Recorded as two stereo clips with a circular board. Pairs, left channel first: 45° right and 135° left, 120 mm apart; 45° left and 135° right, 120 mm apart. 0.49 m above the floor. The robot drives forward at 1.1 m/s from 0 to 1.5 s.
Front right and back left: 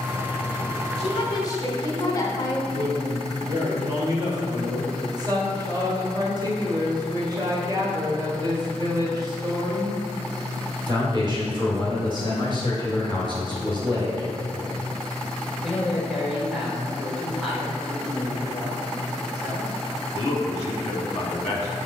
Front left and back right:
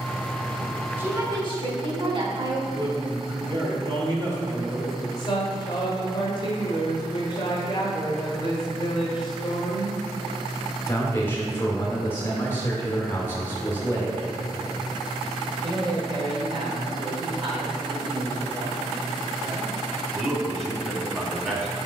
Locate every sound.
1.0 s a woman speaking: 65° right, 1.2 m; by 2.6 s 100° right, 1.1 m
2.7 s a man speaking: 175° right, 1.5 m
5.2 s a woman speaking: 90° left, 1.8 m
10.9 s a man speaking: 110° left, 1.8 m
15.6 s a man speaking: 145° right, 1.7 m
20.1 s a man speaking: 70° right, 0.8 m